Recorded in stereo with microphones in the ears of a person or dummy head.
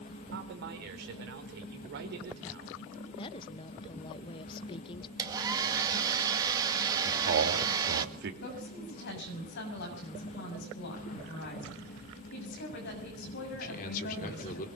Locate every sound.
0.3 s a man speaking: 55° right (ahead or behind), 4.5 m
3.2 s a woman speaking: 30° left (ahead or behind), 0.9 m
5.2 s a hair dryer: 20° right (ahead or behind), 1.9 m
7.0 s a man speaking: 55° right (ahead or behind), 3 m
8.4 s a woman speaking: 55° left (ahead or behind), 6.5 m
13.6 s a man speaking: 50° left (ahead or behind), 3 m